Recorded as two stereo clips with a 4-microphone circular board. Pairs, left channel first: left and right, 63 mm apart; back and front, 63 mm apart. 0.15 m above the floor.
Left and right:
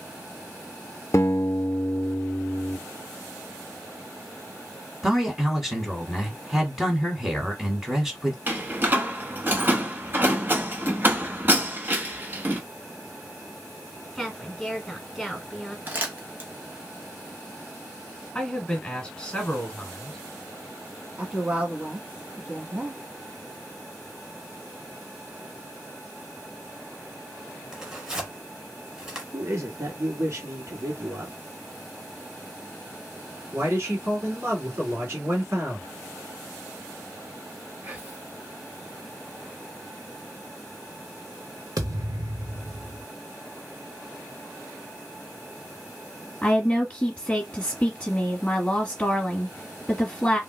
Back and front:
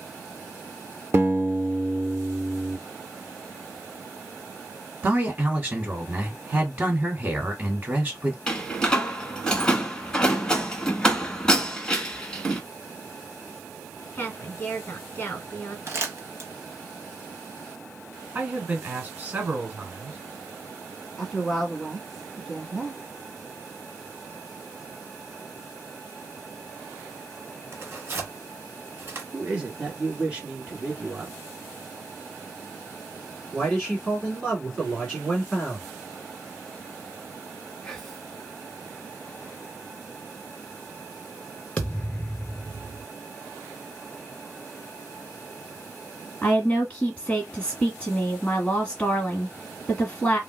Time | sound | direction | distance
1.1 | a guitar | 50° left | 0.6 m
5.0 | a man speaking | 10° right | 1.3 m
8.5 | a door slam | 110° right | 0.9 m
14.2 | a woman speaking | straight behind | 1.5 m
15.9 | crumpling | 35° right | 1.6 m
18.4 | a man speaking | 30° left | 1.3 m
21.2 | a woman speaking | 90° right | 1.0 m
27.7 | tearing paper | 20° right | 1.4 m
29.3 | a man speaking | 70° right | 1.7 m
33.5 | a man speaking | 80° right | 2 m
37.8 | whispering | 100° right | 1.1 m
41.8 | a thud | 110° right | 1.0 m
46.4 | a woman speaking | 135° left | 1.2 m